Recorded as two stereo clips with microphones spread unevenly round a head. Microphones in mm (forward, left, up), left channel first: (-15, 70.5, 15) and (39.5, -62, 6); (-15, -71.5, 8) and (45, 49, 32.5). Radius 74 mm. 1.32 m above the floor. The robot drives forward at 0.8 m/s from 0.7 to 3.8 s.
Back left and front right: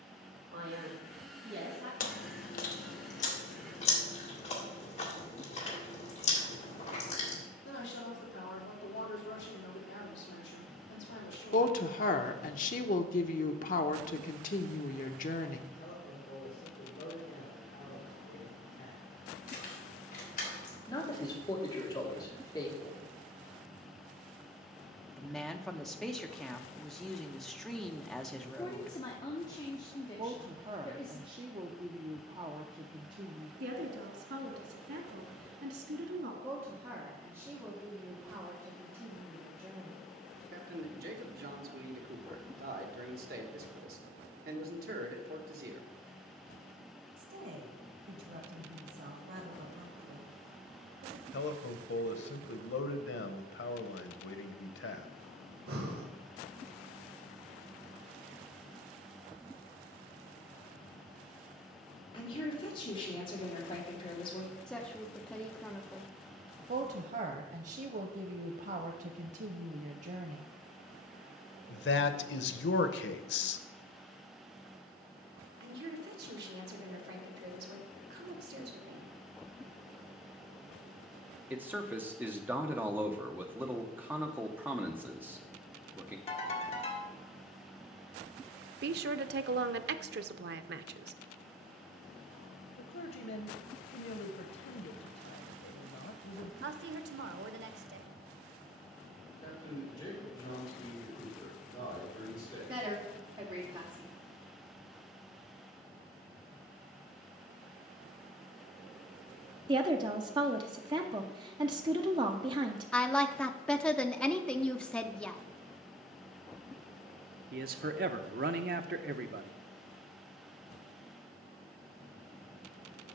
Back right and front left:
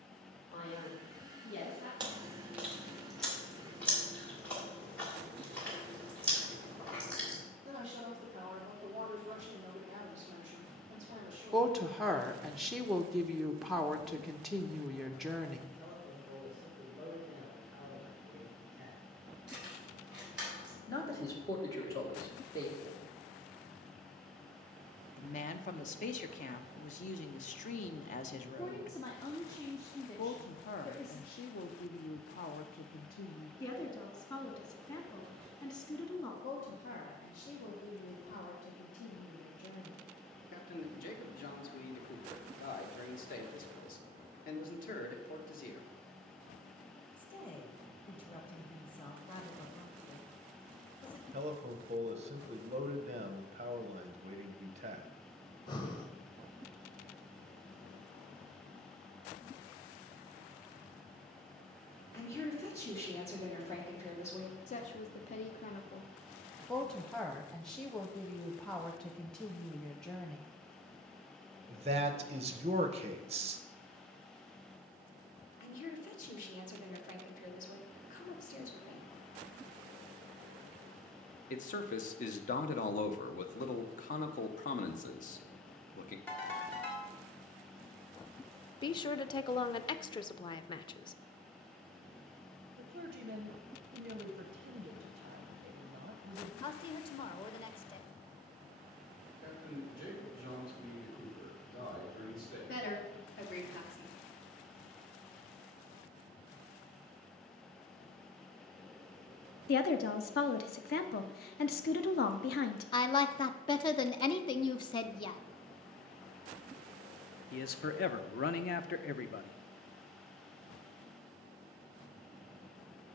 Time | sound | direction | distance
0.5 | a man speaking | 90° right | 2 m
2.0 | chewing | 110° left | 0.9 m
7.7 | a woman speaking | 115° left | 3.5 m
11.5 | a woman speaking | 150° left | 0.7 m
15.7 | a man speaking | 150° left | 2 m
19.5 | keys jangling | 145° left | 3.5 m
20.9 | a man speaking | straight behind | 1.7 m
25.2 | a woman speaking | 160° right | 0.7 m
28.4 | a woman speaking | 175° left | 0.8 m
30.2 | a woman speaking | 130° right | 0.6 m
33.6 | a woman speaking | 55° right | 2 m
36.4 | a woman speaking | 145° right | 1.4 m
40.5 | a man speaking | 100° right | 1.4 m
47.2 | a woman speaking | 70° right | 1.5 m
51.3 | a man speaking | 110° left | 0.9 m
55.5 | breathing | 60° right | 1.2 m
62.1 | a woman speaking | 170° left | 2.5 m
64.7 | a woman speaking | 165° right | 0.7 m
66.7 | a woman speaking | 35° right | 0.7 m
71.7 | a man speaking | 110° left | 0.7 m
75.6 | a woman speaking | 90° right | 1.7 m
81.5 | a man speaking | 145° right | 0.8 m
86.3 | a ringtone | 160° left | 1.5 m
88.8 | a woman speaking | 60° right | 0.5 m
92.8 | a woman speaking | 100° left | 0.7 m
96.6 | a woman speaking | 65° right | 0.8 m
99.4 | a man speaking | straight behind | 4 m
102.7 | a woman speaking | 125° right | 2.5 m
109.7 | a woman speaking | 130° right | 0.5 m
112.9 | a woman speaking | 165° right | 0.5 m
117.5 | a man speaking | 100° right | 0.6 m